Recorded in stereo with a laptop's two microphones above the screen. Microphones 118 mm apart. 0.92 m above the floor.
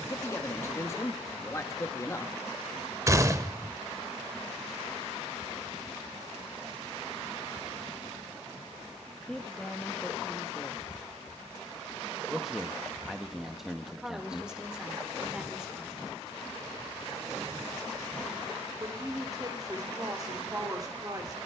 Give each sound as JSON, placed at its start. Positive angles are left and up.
{"t": 0.1, "sound": "a man speaking", "side_deg": 25, "distance_m": 1.2}
{"t": 3.1, "sound": "a gunshot", "side_deg": -25, "distance_m": 0.7}
{"t": 9.3, "sound": "a woman speaking", "side_deg": 5, "distance_m": 1.3}
{"t": 12.3, "sound": "a man speaking", "side_deg": -5, "distance_m": 0.8}
{"t": 13.9, "sound": "a woman speaking", "side_deg": -5, "distance_m": 2.5}
{"t": 18.8, "sound": "a woman speaking", "side_deg": -30, "distance_m": 2.5}